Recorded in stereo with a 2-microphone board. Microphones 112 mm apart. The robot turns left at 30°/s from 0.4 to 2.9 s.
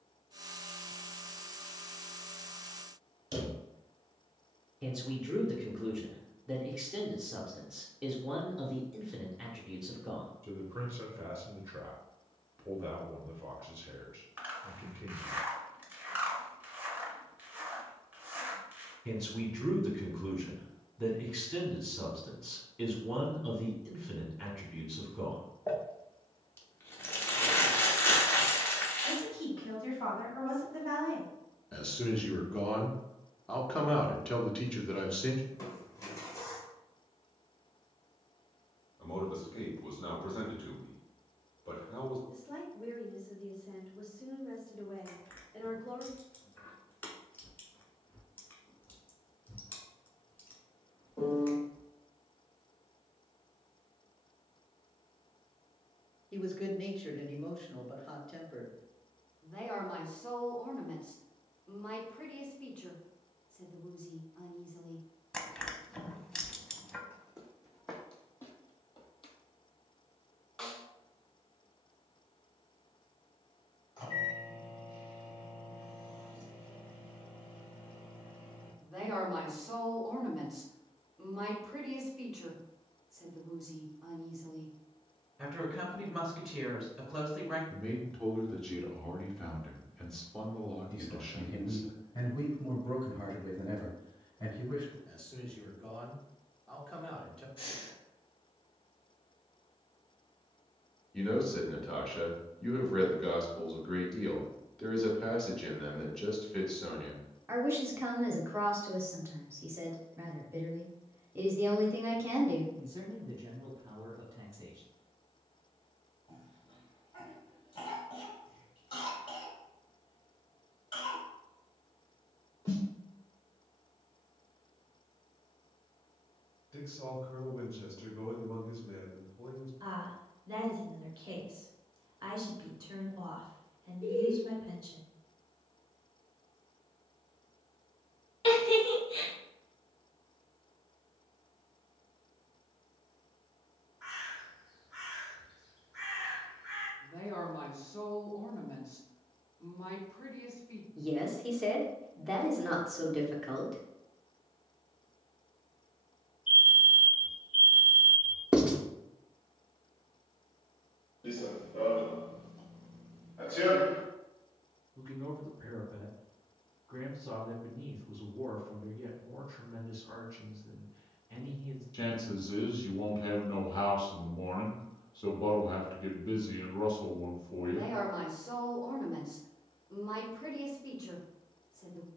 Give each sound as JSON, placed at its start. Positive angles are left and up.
{"t": 3.3, "sound": "a drawer", "side_deg": -40, "distance_m": 1.3}
{"t": 4.8, "sound": "a man speaking", "side_deg": -5, "distance_m": 0.7}
{"t": 10.4, "sound": "a man speaking", "side_deg": -20, "distance_m": 0.7}
{"t": 14.4, "sound": "a zipper", "side_deg": -15, "distance_m": 0.8}
{"t": 19.1, "sound": "a man speaking", "side_deg": 0, "distance_m": 1.6}
{"t": 25.7, "sound": "crumpling", "side_deg": 20, "distance_m": 0.6}
{"t": 29.0, "sound": "a woman speaking", "side_deg": 40, "distance_m": 1.4}
{"t": 31.7, "sound": "a man speaking", "side_deg": 10, "distance_m": 0.7}
{"t": 35.5, "sound": "crushing", "side_deg": 30, "distance_m": 0.9}
{"t": 39.0, "sound": "a man speaking", "side_deg": 45, "distance_m": 1.3}
{"t": 42.3, "sound": "a woman speaking", "side_deg": 5, "distance_m": 1.5}
{"t": 45.0, "sound": "crushing", "side_deg": 15, "distance_m": 1.0}
{"t": 51.2, "sound": "a piano", "side_deg": 15, "distance_m": 1.7}
{"t": 56.3, "sound": "a man speaking", "side_deg": 5, "distance_m": 0.9}
{"t": 59.4, "sound": "a woman speaking", "side_deg": 10, "distance_m": 0.9}
{"t": 65.3, "sound": "crushing", "side_deg": 5, "distance_m": 0.5}
{"t": 67.1, "sound": "footsteps", "side_deg": -10, "distance_m": 1.4}
{"t": 70.6, "sound": "a snare drum", "side_deg": 5, "distance_m": 0.6}
{"t": 74.0, "sound": "a microwave", "side_deg": 45, "distance_m": 1.9}
{"t": 78.8, "sound": "a woman speaking", "side_deg": 0, "distance_m": 1.1}
{"t": 85.4, "sound": "a woman speaking", "side_deg": 0, "distance_m": 1.7}
{"t": 87.7, "sound": "a man speaking", "side_deg": 5, "distance_m": 0.7}
{"t": 90.9, "sound": "a man speaking", "side_deg": 45, "distance_m": 1.9}
{"t": 95.1, "sound": "a man speaking", "side_deg": 10, "distance_m": 1.2}
{"t": 97.6, "sound": "breathing", "side_deg": 50, "distance_m": 0.9}
{"t": 101.1, "sound": "a man speaking", "side_deg": 5, "distance_m": 1.2}
{"t": 107.5, "sound": "a woman speaking", "side_deg": -20, "distance_m": 0.8}
{"t": 112.8, "sound": "a man speaking", "side_deg": -30, "distance_m": 0.8}
{"t": 116.3, "sound": "a cough", "side_deg": 50, "distance_m": 1.5}
{"t": 122.7, "sound": "a snare drum", "side_deg": 25, "distance_m": 1.8}
{"t": 126.7, "sound": "a man speaking", "side_deg": 25, "distance_m": 1.8}
{"t": 129.8, "sound": "a woman speaking", "side_deg": -35, "distance_m": 1.4}
{"t": 134.0, "sound": "laughter", "side_deg": -20, "distance_m": 1.0}
{"t": 138.4, "sound": "a giggle", "side_deg": 50, "distance_m": 1.0}
{"t": 144.0, "sound": "a bird", "side_deg": -5, "distance_m": 1.1}
{"t": 147.0, "sound": "a woman speaking", "side_deg": 25, "distance_m": 1.0}
{"t": 151.0, "sound": "a woman speaking", "side_deg": 0, "distance_m": 0.8}
{"t": 156.5, "sound": "a fire alarm", "side_deg": 0, "distance_m": 1.9}
{"t": 158.5, "sound": "writing", "side_deg": -10, "distance_m": 0.5}
{"t": 161.2, "sound": "running footsteps", "side_deg": 50, "distance_m": 1.2}
{"t": 164.9, "sound": "a man speaking", "side_deg": 35, "distance_m": 1.9}
{"t": 171.9, "sound": "a man speaking", "side_deg": 40, "distance_m": 0.9}
{"t": 177.7, "sound": "a woman speaking", "side_deg": 35, "distance_m": 1.4}